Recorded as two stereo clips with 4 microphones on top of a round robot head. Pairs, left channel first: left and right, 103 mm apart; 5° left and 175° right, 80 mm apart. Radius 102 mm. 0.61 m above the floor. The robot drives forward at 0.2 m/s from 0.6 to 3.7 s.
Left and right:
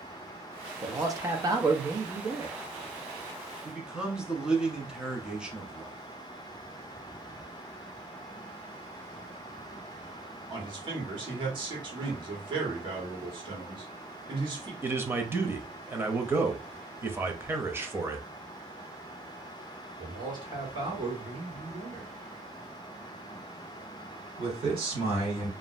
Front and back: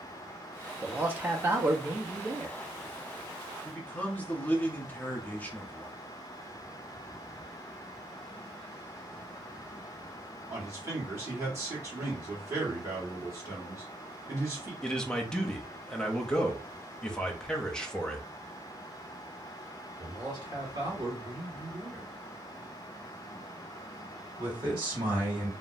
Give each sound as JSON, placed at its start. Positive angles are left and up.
{"t": 0.8, "sound": "a man speaking", "azimuth_deg": -115, "distance_m": 0.8}
{"t": 3.6, "sound": "a man speaking", "azimuth_deg": -20, "distance_m": 1.0}
{"t": 10.5, "sound": "a man speaking", "azimuth_deg": -125, "distance_m": 1.6}
{"t": 14.8, "sound": "a man speaking", "azimuth_deg": -60, "distance_m": 0.7}
{"t": 20.0, "sound": "a man speaking", "azimuth_deg": -140, "distance_m": 1.9}
{"t": 24.4, "sound": "a man speaking", "azimuth_deg": -125, "distance_m": 1.9}